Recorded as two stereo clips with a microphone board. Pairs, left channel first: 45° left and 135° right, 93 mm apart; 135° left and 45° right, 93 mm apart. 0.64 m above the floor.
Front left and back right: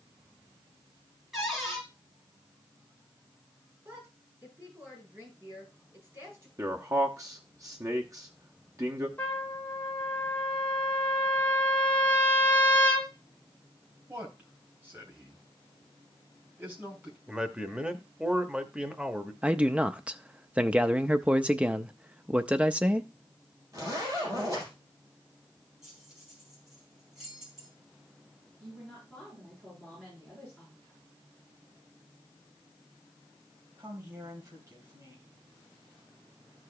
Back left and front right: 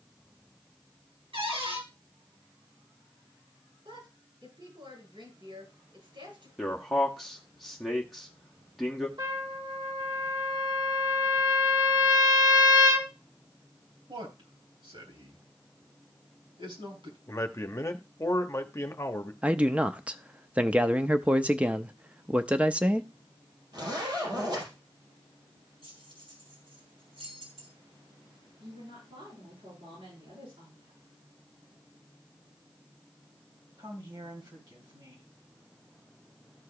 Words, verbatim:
There are hawks, snakes, dingo. What? Said he. It's not the... It might be a minute, or it might be an hour. I do not. Then gathering her poise again, what did I say? You were not fine, I told Mom and the others on the phone. Come here and forgive me.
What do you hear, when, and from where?
1.3 s a cupboard door: 45° right, 4 m
3.9 s a woman speaking: 70° right, 7.5 m
6.6 s a man speaking: 135° right, 1.1 m
9.2 s a trumpet: 20° right, 1.9 m
14.1 s a man speaking: 65° right, 3.5 m
17.3 s a man speaking: 155° left, 0.9 m
19.4 s a man speaking: 90° right, 0.5 m
23.7 s a zipper: 80° right, 5 m
25.8 s keys jangling: 50° right, 4.5 m
28.6 s a woman speaking: 55° right, 8 m
33.8 s a woman speaking: 80° right, 3 m